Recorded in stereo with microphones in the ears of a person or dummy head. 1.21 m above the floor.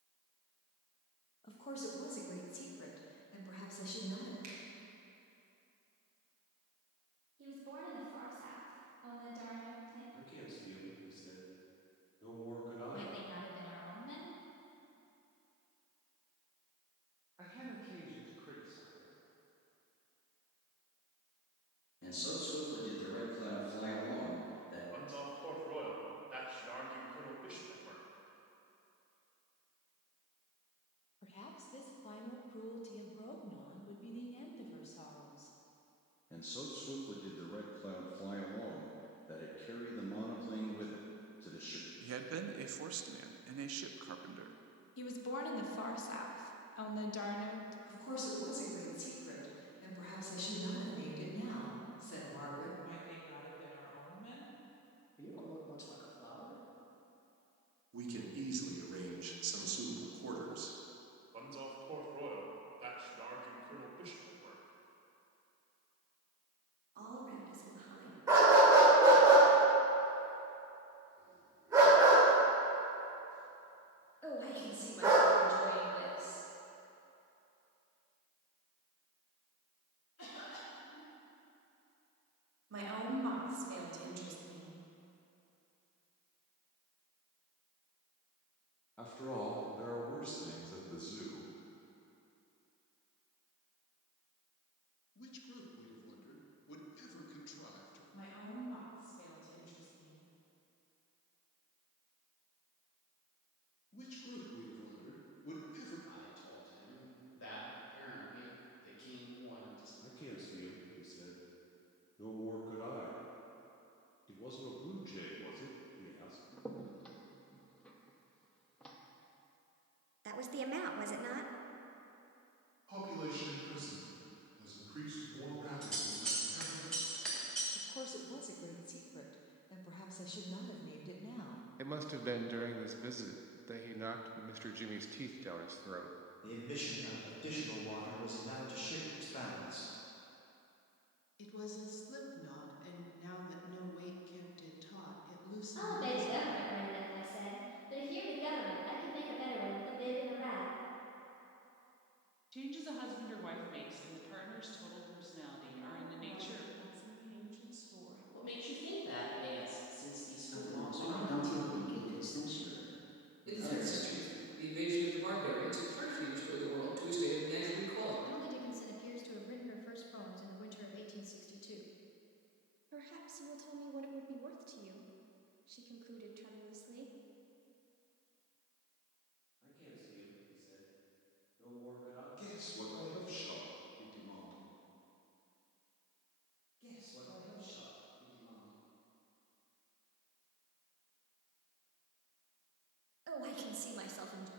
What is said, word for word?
Of course, it was a great secret, and perhaps I should know it. He was born in the far south, on the Darno Plain. I can't see him, he said. No more could I. Might they not have been our own men? I had occasion to criticize. And so swiftly did the red cloud fly along that runs off Port Royal. That should argue Colonel Bishopsburg. Perhaps this final cruelty of Grognon would be the end of her sorrows. And so swiftly did the red cloud fly along that it carried the monoplane with it to the ship. He had been a forestman and a ship carpenter. He was born in the far south, on the Darno. Of course, it was a great secret, and perhaps I should not have named it now, said Margaret. Might they not have been our own men? You don't look much like a flower. We can easily arrange some suitable quarters. Runs off Port Royal. That should argue Colonel Bishopsburg. All around us behind. Oh, I can see myself enjoying this. My own moths fail to interest me. After all, there are worse things at the zoo. Which group, we have wondered, would ever contrive to... My own moths fail to interest me. Which group, we have wondered, would ever... I told him that, apparently, the king wanted to... I can't see him, he said. No more could I. It wasn't a blue jay, was it? He asked. That was the amount, was it not? Population in prison has increased more rapidly than ever. Of course, it was a great secret, and perhaps I should not have named it now. It must have been during this visit that he knocked Mister Jimmy's teeth down his throat. The admission of additional water was allowed to shift its balance. It was a slip knot, and now that no weight kept it taut, it loosened. I'll obey the government, Meredith, I said. But if you're the government, I can make a better one with a bib and a rat. Changes a husband or wife makes in the partner's total personality are in the nature of an ancient story. What makes you think that, A S, since these footballs are not until the century? In the third century, the invasion of the barbarians took refuge for the world to a state of natural calm. Emily Dickinson appears to have written her first poems in the winter of eighteen sixty-two. Perhaps you will tell me what it would be worth to you, she concluded tremulously. I can't see you, he said. No more could I. Guess what I have shot, he demanded. Guess what I have shot, he demanded. Oh, I can see myself in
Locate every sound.
1.4 s a woman speaking: 30° left (ahead or behind), 1.1 m; by 4.3 s 80° left, 1.9 m
4.4 s a finger snap: 40° right (ahead or behind), 1.2 m
7.4 s a woman speaking: 45° right (ahead or behind), 1.2 m
10.1 s a man speaking: 25° left (ahead or behind), 2.5 m
12.9 s a woman speaking: 75° left (ahead or behind), 1.0 m
17.4 s a man speaking: 15° right (ahead or behind), 0.9 m
22.0 s a man speaking: 55° left (ahead or behind), 2.0 m
24.9 s a man speaking: 5° right (ahead or behind), 1.9 m
31.2 s a woman speaking: 35° left (ahead or behind), 0.8 m
36.3 s a man speaking: 15° left (ahead or behind), 0.8 m
42.0 s a man speaking: 75° right (ahead or behind), 0.6 m
45.0 s a woman speaking: 80° left, 1.0 m
47.9 s a woman speaking: 75° left (ahead or behind), 2.5 m
52.8 s a woman speaking: 35° left (ahead or behind), 1.2 m
55.2 s a man speaking: 15° left (ahead or behind), 1.8 m
57.9 s a man speaking: 85° right, 1.3 m
61.3 s a man speaking: 35° right (ahead or behind), 1.4 m
67.0 s a woman speaking: 40° right (ahead or behind), 1.7 m
68.3 s a dog barking: 10° right (ahead or behind), 1.5 m
74.2 s a woman speaking: 10° left (ahead or behind), 2 m
80.2 s a cough: 70° left (ahead or behind), 3 m
82.7 s a woman speaking: 80° right, 1.8 m
89.0 s a man speaking: 10° left (ahead or behind), 1.3 m
95.2 s a man speaking: 60° left (ahead or behind), 1.2 m
98.1 s a woman speaking: 80° left, 1.7 m
103.9 s a man speaking: 40° left (ahead or behind), 1.0 m
106.1 s a man speaking: 70° left (ahead or behind), 2.5 m
110.0 s a man speaking: 20° left (ahead or behind), 0.9 m
116.5 s a crack: 5° left (ahead or behind), 0.8 m
120.2 s a woman speaking: 55° right (ahead or behind), 0.7 m
122.9 s a man speaking: 20° right (ahead or behind), 1.9 m
125.8 s scissors: 10° left (ahead or behind), 0.9 m
127.8 s a woman speaking: 25° left (ahead or behind), 0.7 m
131.8 s a man speaking: 15° right (ahead or behind), 0.5 m
136.4 s a man speaking: 30° left (ahead or behind), 1.6 m
141.4 s a woman speaking: 60° left (ahead or behind), 1.2 m
145.8 s a woman speaking: 30° left (ahead or behind), 1.5 m
152.5 s a woman speaking: 5° right (ahead or behind), 1.5 m
155.6 s a woman speaking: 30° right (ahead or behind), 1.1 m
158.3 s a woman speaking: 70° left (ahead or behind), 1.2 m
160.5 s a man speaking: 50° left (ahead or behind), 2.5 m
163.5 s a man speaking: 55° right (ahead or behind), 2.5 m
168.2 s a woman speaking: 65° left (ahead or behind), 0.9 m
172.9 s a woman speaking: 55° right (ahead or behind), 1.1 m
179.6 s a man speaking: 5° left (ahead or behind), 3 m
182.4 s a man speaking: 85° left, 2.5 m
186.8 s a man speaking: 35° left (ahead or behind), 1.8 m
193.3 s a woman speaking: 85° right, 0.9 m